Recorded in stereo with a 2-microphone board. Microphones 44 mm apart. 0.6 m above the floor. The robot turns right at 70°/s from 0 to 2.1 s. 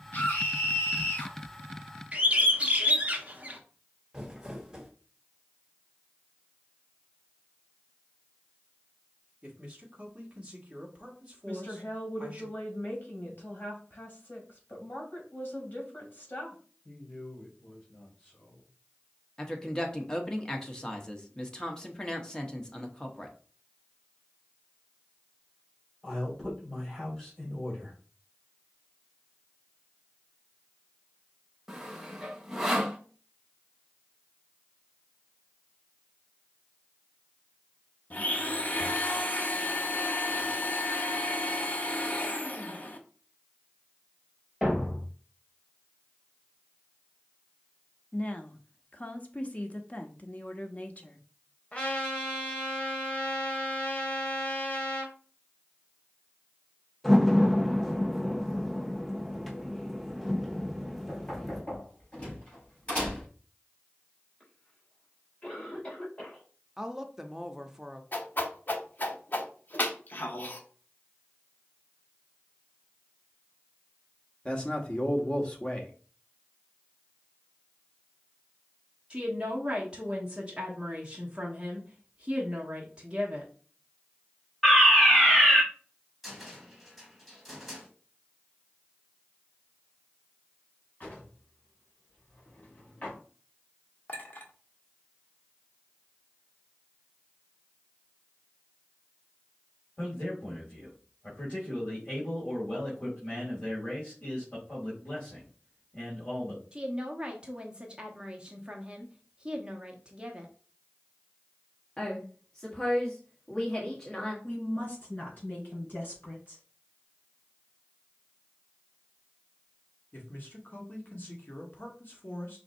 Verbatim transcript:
If Mister Copley can secure apartments for Mister us... Mister Hale would have should... delayed making it till half past six, but Margaret was of different stuff. He knew it was not so. After conducting opening exercises, Miz Thompson pronounced sentence on the culprit. I'll put my house in order. Now, cause precedes effect in the order of nature. I'll look them over for a... Ow. That's not the old wolf's way. She had no right to win such admiration from him. He had no right to give it. From their point of view, a particularly able or well-equipped man of their race is a public blessing. And all the... She had no right to win such admiration from him. He had no right to give it. Oh, suppose we had each an eye. We must not make him desperate. If Mister Copley can secure apartments for us,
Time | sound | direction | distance
0.1 | a scream | 45° left | 2 m
2.1 | a bird | 30° right (ahead or behind) | 0.9 m
4.1 | crumpling | 10° right (ahead or behind) | 1.8 m
9.4 | a man speaking | 20° right (ahead or behind) | 1.3 m
11.5 | a woman speaking | 45° left (ahead or behind) | 2.5 m
16.9 | a man speaking | 45° left (ahead or behind) | 1.9 m
19.4 | a woman speaking | 15° left (ahead or behind) | 1.0 m
26.0 | a man speaking | 25° left (ahead or behind) | 3.5 m
31.7 | sawing | 5° right (ahead or behind) | 1.1 m
38.1 | a blender | 35° left (ahead or behind) | 0.8 m
44.6 | a thud | centre (ahead or behind) | 2 m
48.1 | a woman speaking | 35° left (ahead or behind) | 0.8 m
51.7 | a trumpet | 30° left (ahead or behind) | 1.2 m
57.0 | a door slam | 5° left (ahead or behind) | 1.2 m
61.1 | knocking | 30° left (ahead or behind) | 4 m
64.4 | a cough | 25° left (ahead or behind) | 2.5 m
66.8 | a woman speaking | 10° right (ahead or behind) | 0.6 m
68.1 | a whoosh | 45° left (ahead or behind) | 0.7 m
74.5 | a man speaking | 25° left (ahead or behind) | 0.9 m
79.1 | a woman speaking | 20° right (ahead or behind) | 1.2 m
84.6 | a fire alarm | 15° left (ahead or behind) | 1.7 m
86.2 | a cupboard door | 5° left (ahead or behind) | 2.5 m
91.0 | a drawer | 40° left (ahead or behind) | 2.5 m
94.1 | a clink | 40° left (ahead or behind) | 1.2 m
100.0 | a man speaking | 30° left (ahead or behind) | 2.5 m
106.7 | a woman speaking | 20° right (ahead or behind) | 0.8 m
112.0 | a woman speaking | 15° left (ahead or behind) | 1.2 m
114.4 | a woman speaking | 45° left (ahead or behind) | 3.5 m
120.1 | a man speaking | 50° left (ahead or behind) | 1.8 m